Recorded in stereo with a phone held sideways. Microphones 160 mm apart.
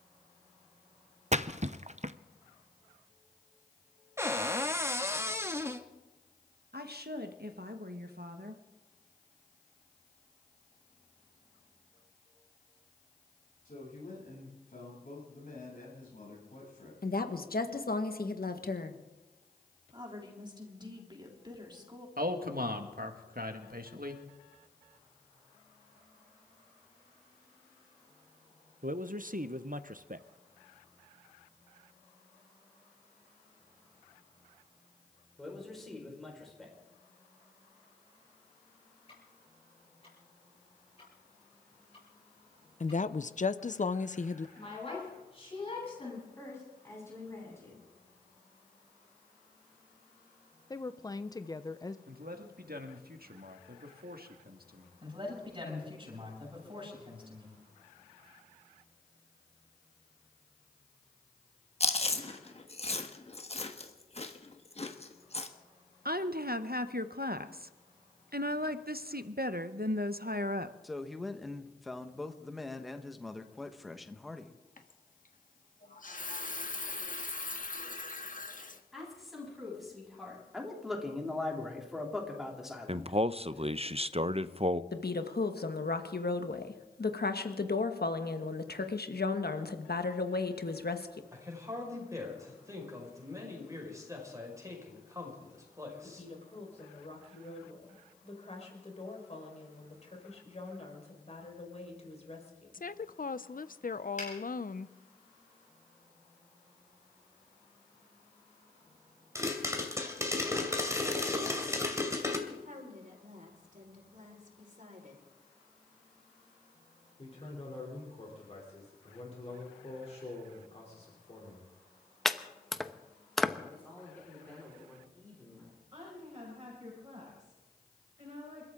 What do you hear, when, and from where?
1.3 s a splash: 45° right (ahead or behind), 0.5 m
4.2 s a cupboard door: 15° right (ahead or behind), 1.0 m
6.7 s a woman speaking: 85° right, 1.1 m
13.7 s a man speaking: 60° left (ahead or behind), 7.5 m
17.0 s a woman speaking: 70° left (ahead or behind), 1.4 m
19.9 s a woman speaking: 30° right (ahead or behind), 3 m
22.2 s a man speaking: 70° right (ahead or behind), 1.7 m
28.8 s a man speaking: 60° right (ahead or behind), 0.6 m
35.4 s a man speaking: centre (ahead or behind), 4.5 m
39.1 s ticking: 40° left (ahead or behind), 7.5 m
42.8 s a woman speaking: 50° left (ahead or behind), 0.6 m
44.6 s a woman speaking: 35° left (ahead or behind), 8.5 m
46.4 s a woman speaking: 20° left (ahead or behind), 9 m
50.7 s a woman speaking: 25° left (ahead or behind), 0.8 m
52.1 s a man speaking: 75° right (ahead or behind), 1.7 m
55.0 s a man speaking: 35° right (ahead or behind), 7.5 m
61.8 s chewing: 40° left (ahead or behind), 1.4 m
66.0 s a woman speaking: 75° right (ahead or behind), 0.8 m
70.8 s a man speaking: centre (ahead or behind), 1.3 m
74.8 s a running tap: 55° left (ahead or behind), 1.5 m
78.9 s a woman speaking: centre (ahead or behind), 8 m
80.5 s a man speaking: centre (ahead or behind), 3 m
82.9 s a man speaking: 40° right (ahead or behind), 0.6 m
84.9 s a woman speaking: 90° left, 1.3 m
91.3 s a man speaking: 20° right (ahead or behind), 5 m
96.0 s a woman speaking: 40° left (ahead or behind), 4.5 m
102.7 s a woman speaking: 60° left (ahead or behind), 0.6 m
104.2 s a finger snap: 55° left (ahead or behind), 8 m
109.3 s a pop: 20° right (ahead or behind), 2.5 m
112.5 s a woman speaking: 50° right (ahead or behind), 4.5 m
117.2 s a man speaking: 40° left (ahead or behind), 3 m
122.2 s chopping: centre (ahead or behind), 0.9 m
123.7 s a man speaking: 10° left (ahead or behind), 4.5 m
125.9 s a woman speaking: 25° right (ahead or behind), 5.5 m